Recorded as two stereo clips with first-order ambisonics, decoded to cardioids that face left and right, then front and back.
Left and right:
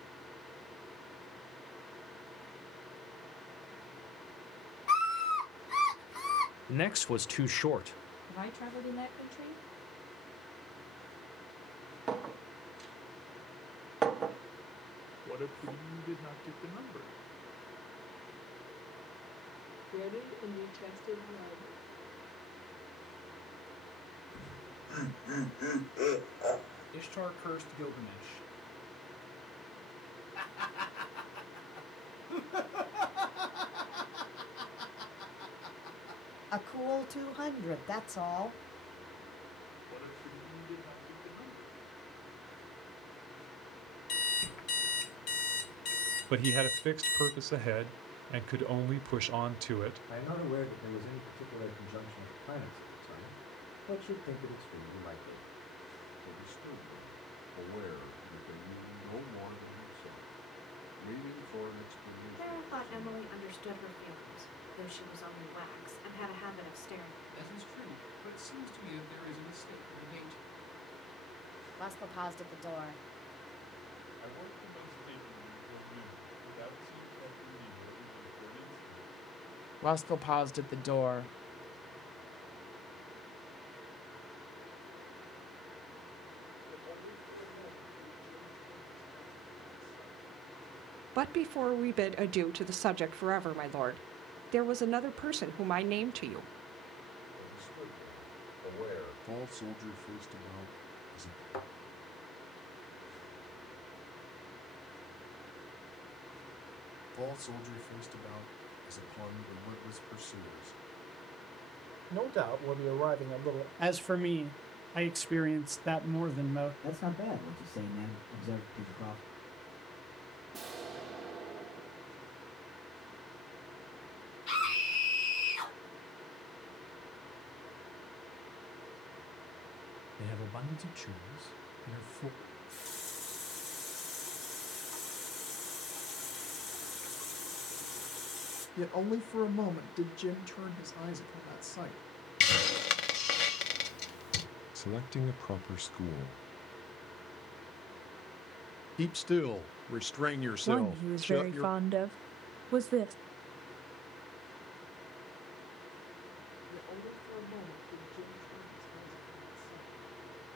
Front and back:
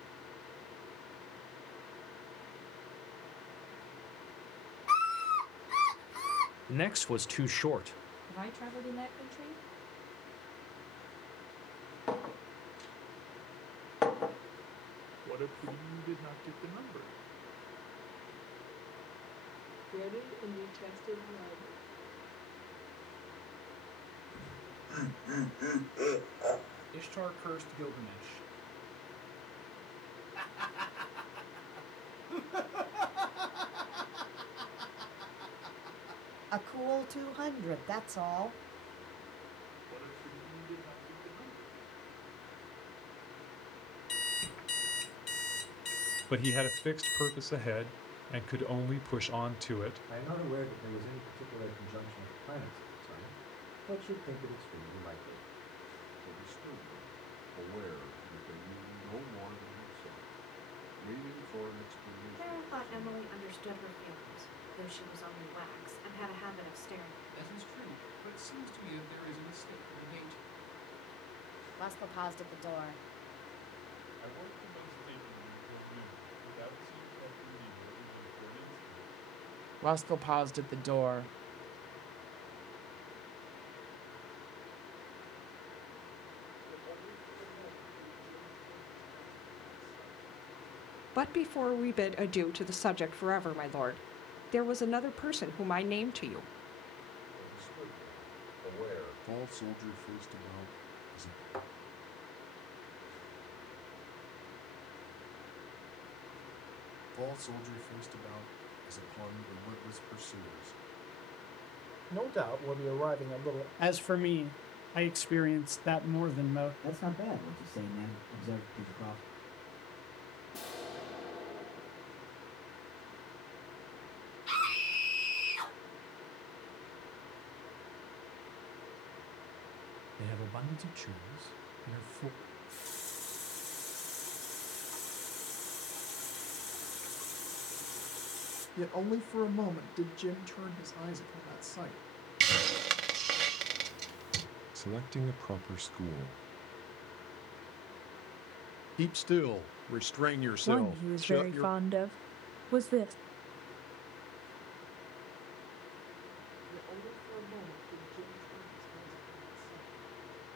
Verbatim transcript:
The next was too short. Have I traveled in that country? What if you did not get the number? Ready and you tested louder. Ishtar cursed Gilgamesh. A cool two hundred, that's all. What if you did not get the number? But he had a fixed purpose ahead and could only push on to it. I am not aware that there was any particular conjunction of the planets at the time, but should think it extremely likely. But he's still aware that they knew no more than himself, waiting for an explanation. Karen thought Emily understood her feelings, though she was only wax and had a habit of staring. That is true, but it seems to me that there is a mistake in the date. Laszlo paused at the door. I won't commence thinking until noon, without seeing Captain Nemo even for an instant. Laszlo paused at the door. But before we bid adieu to the subject forever, my lord, there was another person whom I named to you. Aware. Tall soldier faced about, isn't it? Tall soldier faced about is upon the wordless pursuers. No doubt we'll be arriving a little. As for me, I experienced that more than most. That's not bad, what you say, man, observed Petercroft. They have abundance of choose and are full. Yet only for a moment did Jim turn his eyes upon that sight. Selecting a proper school. Keep still. Restrain yourself. One he was Shut very your... fond of was this.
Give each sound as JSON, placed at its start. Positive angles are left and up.
{"t": 4.9, "sound": "a scream", "azimuth_deg": 45, "distance_m": 1.7}
{"t": 6.7, "sound": "a man speaking", "azimuth_deg": 50, "distance_m": 0.5}
{"t": 8.3, "sound": "a woman speaking", "azimuth_deg": 75, "distance_m": 1.6}
{"t": 12.1, "sound": "a clink", "azimuth_deg": -40, "distance_m": 0.8}
{"t": 15.2, "sound": "a man speaking", "azimuth_deg": 165, "distance_m": 0.9}
{"t": 19.9, "sound": "a woman speaking", "azimuth_deg": 75, "distance_m": 5.0}
{"t": 24.3, "sound": "laughter", "azimuth_deg": 60, "distance_m": 6.5}
{"t": 26.9, "sound": "a man speaking", "azimuth_deg": 130, "distance_m": 2.5}
{"t": 30.4, "sound": "laughter", "azimuth_deg": 70, "distance_m": 3.0}
{"t": 36.5, "sound": "a woman speaking", "azimuth_deg": 145, "distance_m": 1.5}
{"t": 39.9, "sound": "a man speaking", "azimuth_deg": 110, "distance_m": 3.5}
{"t": 44.1, "sound": "an alarm clock", "azimuth_deg": 60, "distance_m": 2.0}
{"t": 46.3, "sound": "a man speaking", "azimuth_deg": -80, "distance_m": 0.9}
{"t": 50.1, "sound": "a man speaking", "azimuth_deg": 80, "distance_m": 3.5}
{"t": 56.2, "sound": "a man speaking", "azimuth_deg": 90, "distance_m": 2.5}
{"t": 62.4, "sound": "a woman speaking", "azimuth_deg": 65, "distance_m": 6.0}
{"t": 67.3, "sound": "a man speaking", "azimuth_deg": 30, "distance_m": 6.5}
{"t": 71.8, "sound": "a woman speaking", "azimuth_deg": 10, "distance_m": 1.0}
{"t": 74.2, "sound": "a man speaking", "azimuth_deg": 45, "distance_m": 6.5}
{"t": 79.8, "sound": "a woman speaking", "azimuth_deg": 135, "distance_m": 0.6}
{"t": 86.7, "sound": "a woman speaking", "azimuth_deg": 60, "distance_m": 7.0}
{"t": 91.2, "sound": "a woman speaking", "azimuth_deg": -50, "distance_m": 0.7}
{"t": 97.4, "sound": "a man speaking", "azimuth_deg": 65, "distance_m": 6.0}
{"t": 99.2, "sound": "a man speaking", "azimuth_deg": 10, "distance_m": 0.9}
{"t": 101.5, "sound": "a thud", "azimuth_deg": 90, "distance_m": 4.5}
{"t": 107.1, "sound": "a man speaking", "azimuth_deg": 45, "distance_m": 2.5}
{"t": 112.1, "sound": "a man speaking", "azimuth_deg": -95, "distance_m": 1.1}
{"t": 113.8, "sound": "a man speaking", "azimuth_deg": -10, "distance_m": 0.8}
{"t": 116.8, "sound": "a man speaking", "azimuth_deg": 45, "distance_m": 2.5}
{"t": 120.5, "sound": "an explosion", "azimuth_deg": -20, "distance_m": 1.2}
{"t": 124.5, "sound": "a scream", "azimuth_deg": 55, "distance_m": 5.5}
{"t": 130.2, "sound": "a man speaking", "azimuth_deg": 160, "distance_m": 1.2}
{"t": 132.4, "sound": "a running tap", "azimuth_deg": 45, "distance_m": 4.5}
{"t": 138.8, "sound": "a woman speaking", "azimuth_deg": 55, "distance_m": 2.0}
{"t": 142.4, "sound": "a hiss", "azimuth_deg": 125, "distance_m": 1.0}
{"t": 144.8, "sound": "a man speaking", "azimuth_deg": 120, "distance_m": 0.5}
{"t": 149.0, "sound": "a man speaking", "azimuth_deg": 10, "distance_m": 0.5}
{"t": 150.7, "sound": "a woman speaking", "azimuth_deg": -140, "distance_m": 0.5}
{"t": 156.7, "sound": "a woman speaking", "azimuth_deg": 125, "distance_m": 1.7}